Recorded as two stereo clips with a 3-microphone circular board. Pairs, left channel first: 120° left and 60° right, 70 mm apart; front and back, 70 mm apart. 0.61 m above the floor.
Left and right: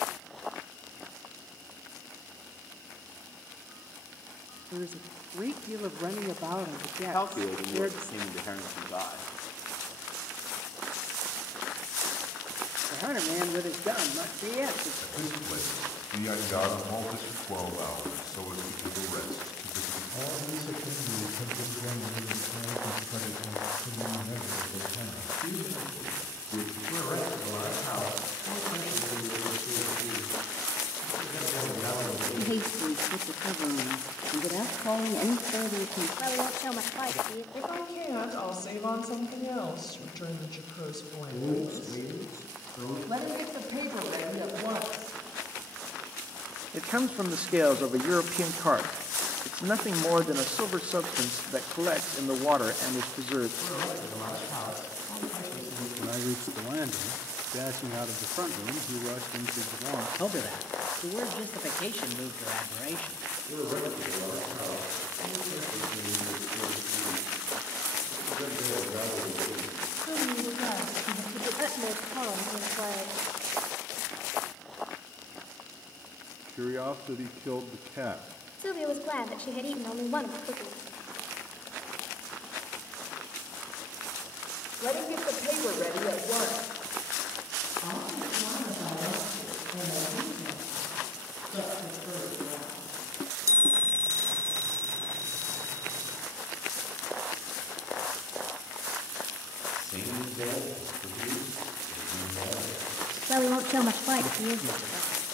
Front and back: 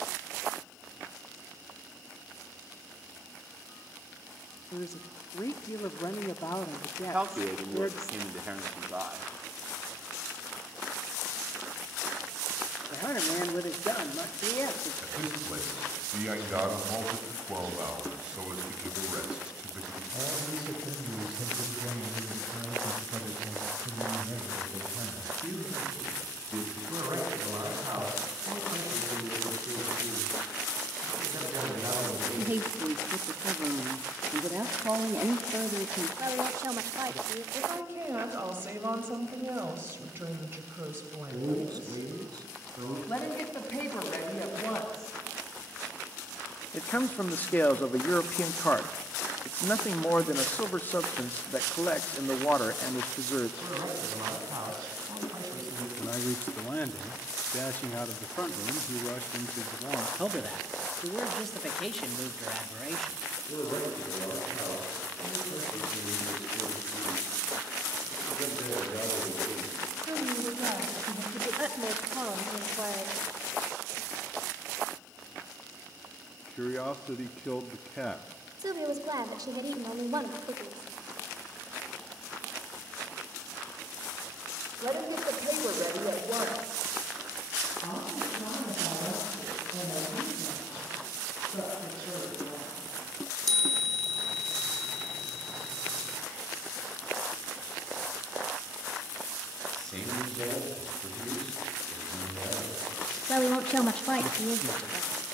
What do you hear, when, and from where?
4.7 s a woman speaking: 10° right, 0.8 m
7.1 s a man speaking: 115° left, 1.4 m
12.9 s a man speaking: 20° right, 1.2 m
15.0 s a man speaking: 105° left, 4 m
20.1 s a man speaking: 100° left, 3.5 m
25.4 s a man speaking: 100° left, 9 m
26.9 s a man speaking: 130° left, 6 m
32.4 s a woman speaking: 140° left, 0.9 m
36.2 s a woman speaking: 160° left, 1.1 m
37.5 s a woman speaking: 125° left, 3 m
41.3 s a man speaking: 155° left, 7 m
43.1 s a woman speaking: 40° right, 4 m
46.7 s a man speaking: 10° right, 0.8 m
53.6 s a man speaking: 155° left, 6.5 m
56.0 s a man speaking: 50° right, 1.0 m
60.2 s a man speaking: 85° left, 1.2 m
63.5 s a man speaking: 5° right, 9.5 m
70.0 s a woman speaking: 150° left, 4 m
71.3 s a woman speaking: 105° right, 1.5 m
76.5 s a man speaking: 70° right, 0.7 m
78.6 s a woman speaking: 175° right, 2 m
84.8 s a woman speaking: 165° left, 2.5 m
87.8 s a woman speaking: 40° left, 8.5 m
93.5 s a chime: 85° right, 2 m
99.7 s a man speaking: 85° left, 10 m
103.3 s a woman speaking: 60° right, 0.8 m